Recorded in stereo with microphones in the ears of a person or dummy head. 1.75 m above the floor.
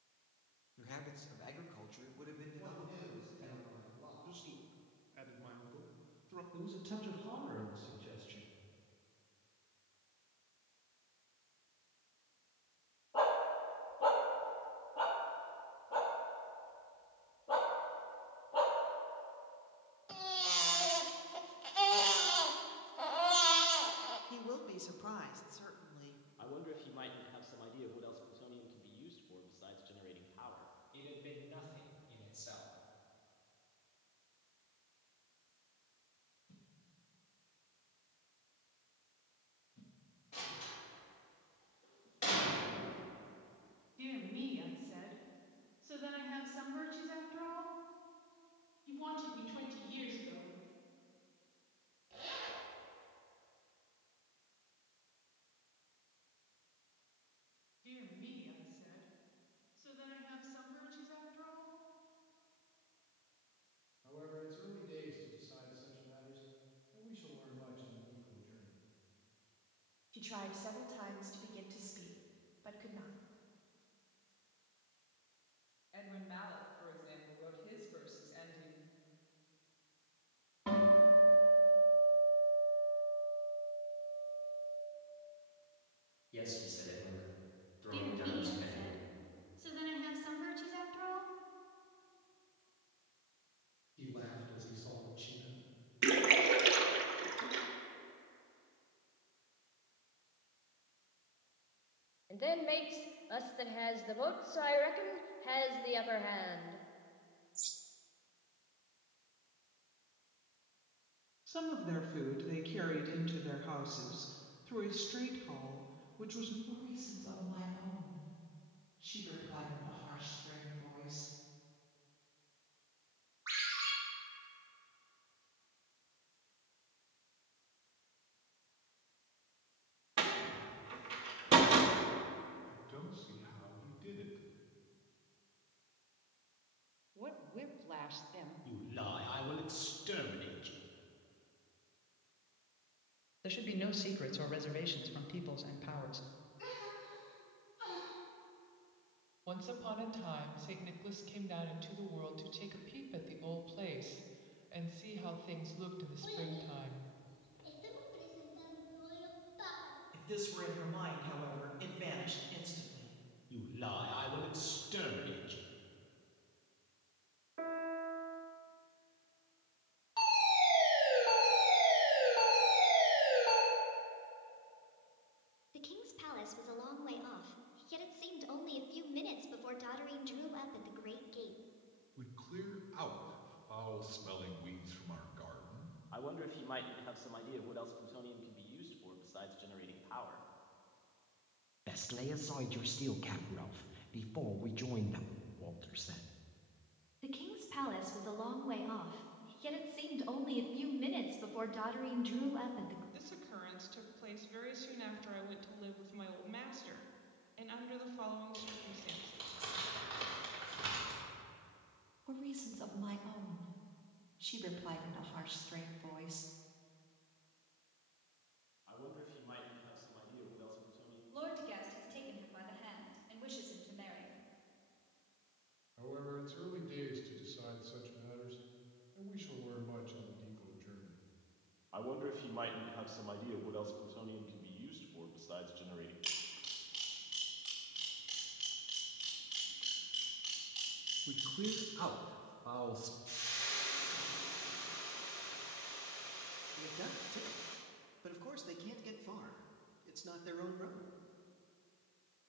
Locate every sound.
0.8 s a man speaking: 80° left, 0.7 m; by 3.6 s 30° right (ahead or behind), 2 m
2.6 s a man speaking: 10° right (ahead or behind), 2 m
4.2 s a man speaking: 40° right (ahead or behind), 0.9 m
6.5 s a man speaking: 35° right (ahead or behind), 2 m
13.1 s a dog barking: 20° left (ahead or behind), 1.3 m
20.1 s a baby crying: 5° left (ahead or behind), 0.7 m
24.3 s a woman speaking: 65° left (ahead or behind), 0.7 m
26.4 s a man speaking: 50° left (ahead or behind), 0.5 m
30.9 s a man speaking: 55° left (ahead or behind), 1.7 m
36.5 s a whoosh: 55° left (ahead or behind), 1.1 m
40.3 s a door slam: 35° left (ahead or behind), 2.5 m
44.0 s a woman speaking: 10° right (ahead or behind), 1.5 m
48.9 s a woman speaking: 65° left (ahead or behind), 3 m
52.1 s a zipper: 30° right (ahead or behind), 2 m
57.8 s a woman speaking: 75° left (ahead or behind), 1.8 m
64.0 s a man speaking: 15° left (ahead or behind), 1.7 m
70.1 s a woman speaking: 15° right (ahead or behind), 1.2 m
75.9 s a woman speaking: 25° left (ahead or behind), 1.3 m
80.7 s a guitar: 5° left (ahead or behind), 3 m
86.3 s a man speaking: 50° left (ahead or behind), 2.5 m
87.9 s a woman speaking: 30° right (ahead or behind), 1.1 m
94.0 s a man speaking: 55° left (ahead or behind), 3 m
96.0 s a splash: 65° right (ahead or behind), 0.9 m
102.3 s a woman speaking: 20° left (ahead or behind), 0.5 m
107.5 s a bird: 25° right (ahead or behind), 0.5 m
111.5 s a woman speaking: 10° right (ahead or behind), 0.7 m
116.7 s a woman speaking: 30° right (ahead or behind), 3 m
123.5 s a ringtone: 20° right (ahead or behind), 2.5 m
130.2 s a door slam: 25° right (ahead or behind), 0.8 m
132.7 s a man speaking: 5° right (ahead or behind), 1.8 m
137.2 s a woman speaking: 40° right (ahead or behind), 0.7 m
138.7 s a man speaking: 45° left (ahead or behind), 0.9 m
143.4 s a man speaking: 50° left (ahead or behind), 0.7 m
146.6 s a gasp: 55° left (ahead or behind), 2.5 m
149.5 s a woman speaking: 40° right (ahead or behind), 0.9 m
156.2 s a child speaking: 65° left (ahead or behind), 1.7 m
160.1 s a man speaking: 20° right (ahead or behind), 2.5 m
163.5 s a man speaking: 25° left (ahead or behind), 1.2 m
167.6 s a piano: 50° right (ahead or behind), 0.9 m
170.2 s a fire alarm: 20° left (ahead or behind), 1.9 m
175.7 s a woman speaking: 70° left (ahead or behind), 0.7 m
182.2 s a man speaking: 55° right (ahead or behind), 0.9 m
186.1 s a man speaking: 15° left (ahead or behind), 0.8 m
191.9 s a man speaking: 5° left (ahead or behind), 0.5 m
197.2 s a woman speaking: 5° left (ahead or behind), 0.9 m
203.1 s a woman speaking: 55° right (ahead or behind), 0.9 m
208.5 s crumpling: 25° right (ahead or behind), 1.5 m
212.3 s a woman speaking: 25° right (ahead or behind), 0.7 m
218.9 s a man speaking: 85° left, 2.0 m
221.3 s a woman speaking: 35° right (ahead or behind), 1.5 m
226.0 s a man speaking: 45° right (ahead or behind), 1.3 m
231.9 s a man speaking: 15° right (ahead or behind), 0.8 m
236.2 s a camera shutter: 5° right (ahead or behind), 0.9 m
241.3 s a man speaking: 70° right (ahead or behind), 0.5 m
243.2 s frying: 10° left (ahead or behind), 0.7 m
246.8 s a man speaking: 65° right (ahead or behind), 0.6 m